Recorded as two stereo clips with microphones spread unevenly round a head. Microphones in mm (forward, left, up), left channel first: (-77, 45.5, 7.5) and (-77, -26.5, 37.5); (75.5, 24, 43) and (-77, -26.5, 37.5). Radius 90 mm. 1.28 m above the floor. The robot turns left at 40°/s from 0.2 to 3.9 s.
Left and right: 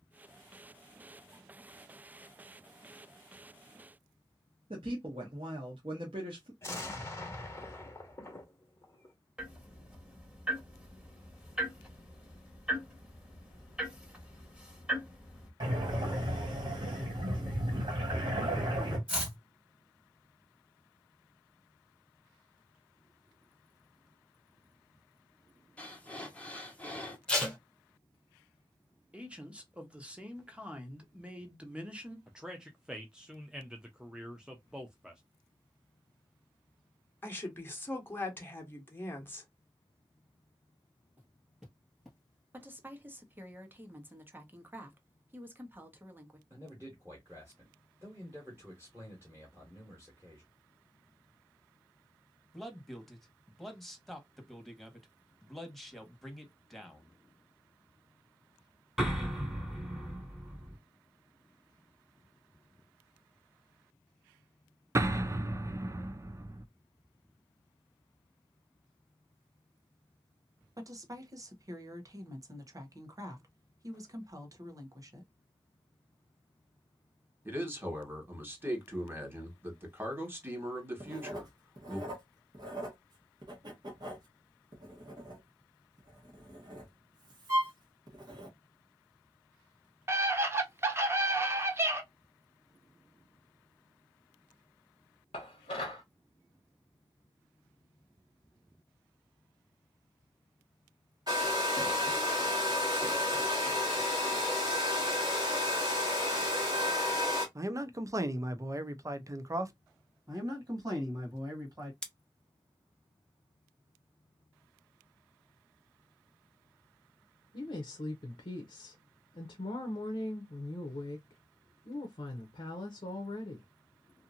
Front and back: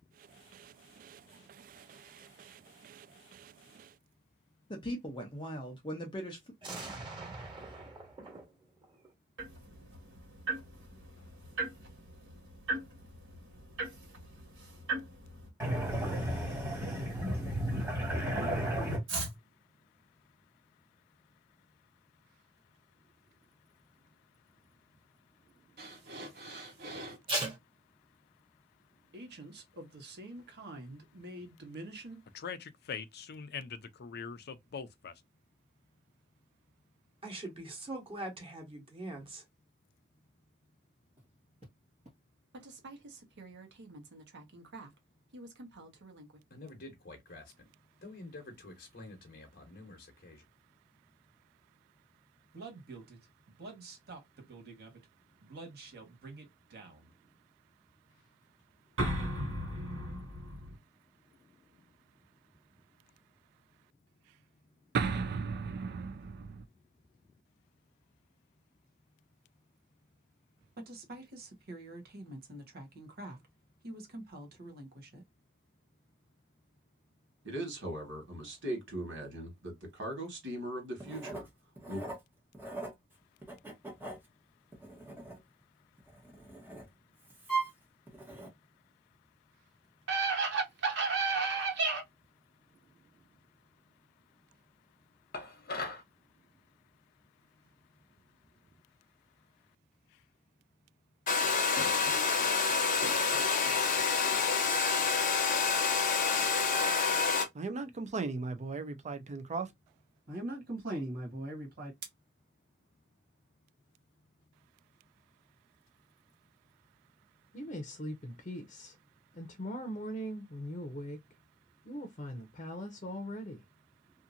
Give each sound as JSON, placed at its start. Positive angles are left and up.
{"t": 4.7, "sound": "a woman speaking", "azimuth_deg": -45, "distance_m": 0.7}
{"t": 6.6, "sound": "an explosion", "azimuth_deg": 135, "distance_m": 1.2}
{"t": 9.4, "sound": "ticking", "azimuth_deg": -165, "distance_m": 1.6}
{"t": 15.6, "sound": "breathing", "azimuth_deg": -85, "distance_m": 1.7}
{"t": 19.1, "sound": "chopping", "azimuth_deg": -155, "distance_m": 1.8}
{"t": 25.8, "sound": "breathing", "azimuth_deg": 175, "distance_m": 1.3}
{"t": 27.3, "sound": "tape being pulled", "azimuth_deg": -150, "distance_m": 1.0}
{"t": 29.1, "sound": "a man speaking", "azimuth_deg": -170, "distance_m": 1.3}
{"t": 32.3, "sound": "a man speaking", "azimuth_deg": 0, "distance_m": 0.5}
{"t": 37.2, "sound": "a woman speaking", "azimuth_deg": 140, "distance_m": 1.2}
{"t": 41.2, "sound": "footsteps", "azimuth_deg": -105, "distance_m": 1.5}
{"t": 42.5, "sound": "a woman speaking", "azimuth_deg": -160, "distance_m": 1.1}
{"t": 46.5, "sound": "a man speaking", "azimuth_deg": -10, "distance_m": 1.0}
{"t": 52.5, "sound": "a man speaking", "azimuth_deg": 175, "distance_m": 1.4}
{"t": 59.0, "sound": "an explosion", "azimuth_deg": -165, "distance_m": 1.9}
{"t": 65.0, "sound": "an explosion", "azimuth_deg": -150, "distance_m": 0.5}
{"t": 70.8, "sound": "a woman speaking", "azimuth_deg": -130, "distance_m": 0.9}
{"t": 77.5, "sound": "a man speaking", "azimuth_deg": -150, "distance_m": 1.7}
{"t": 81.0, "sound": "writing", "azimuth_deg": -80, "distance_m": 0.9}
{"t": 87.5, "sound": "a violin", "azimuth_deg": -75, "distance_m": 1.8}
{"t": 90.1, "sound": "a scream", "azimuth_deg": -145, "distance_m": 1.3}
{"t": 95.3, "sound": "dishes clattering", "azimuth_deg": 45, "distance_m": 0.7}
{"t": 101.3, "sound": "a hair dryer", "azimuth_deg": -25, "distance_m": 0.7}
{"t": 107.5, "sound": "a man speaking", "azimuth_deg": -150, "distance_m": 0.6}
{"t": 110.3, "sound": "a man speaking", "azimuth_deg": -130, "distance_m": 1.5}
{"t": 112.0, "sound": "scissors", "azimuth_deg": 170, "distance_m": 1.1}
{"t": 117.5, "sound": "a woman speaking", "azimuth_deg": 70, "distance_m": 0.6}